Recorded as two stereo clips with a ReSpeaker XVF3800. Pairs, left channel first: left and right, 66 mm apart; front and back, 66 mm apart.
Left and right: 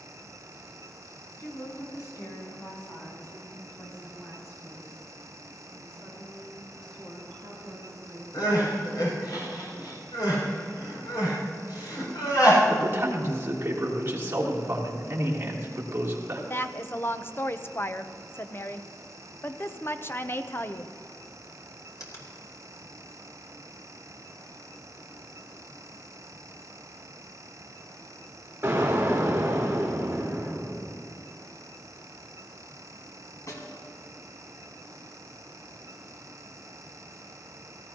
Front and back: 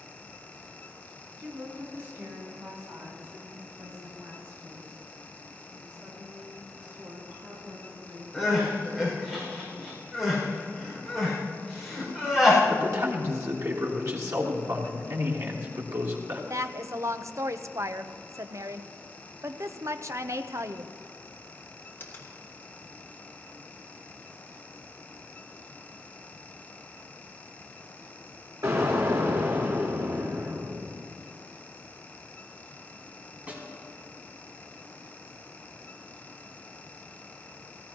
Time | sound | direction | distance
1.4 | a woman speaking | 120° left | 2.5 m
8.3 | crying | 95° left | 5.5 m
12.7 | a man speaking | 150° right | 3 m
16.5 | a woman speaking | 140° left | 0.6 m
22.0 | a finger snap | 55° left | 2.5 m
28.6 | an explosion | 145° right | 2.5 m
33.5 | a snare drum | 110° left | 2.5 m